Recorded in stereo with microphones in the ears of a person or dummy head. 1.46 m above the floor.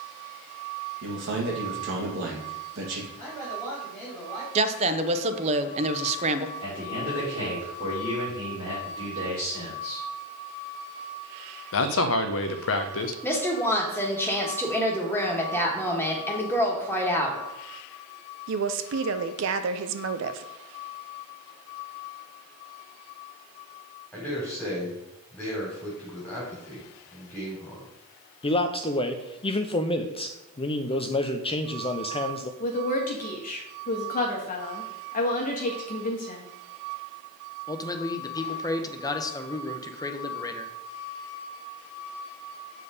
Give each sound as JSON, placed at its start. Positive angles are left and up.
{"t": 1.0, "sound": "a man speaking", "side_deg": -60, "distance_m": 2.0}
{"t": 3.2, "sound": "a man speaking", "side_deg": -5, "distance_m": 3.5}
{"t": 4.5, "sound": "a woman speaking", "side_deg": -40, "distance_m": 0.7}
{"t": 6.6, "sound": "a man speaking", "side_deg": -30, "distance_m": 4.5}
{"t": 11.7, "sound": "a man speaking", "side_deg": 65, "distance_m": 0.8}
{"t": 13.2, "sound": "a woman speaking", "side_deg": 10, "distance_m": 1.3}
{"t": 18.5, "sound": "a woman speaking", "side_deg": -70, "distance_m": 0.7}
{"t": 24.1, "sound": "a man speaking", "side_deg": 5, "distance_m": 4.5}
{"t": 28.4, "sound": "a man speaking", "side_deg": 25, "distance_m": 0.7}
{"t": 32.6, "sound": "a woman speaking", "side_deg": 40, "distance_m": 1.6}
{"t": 37.7, "sound": "a man speaking", "side_deg": 15, "distance_m": 0.8}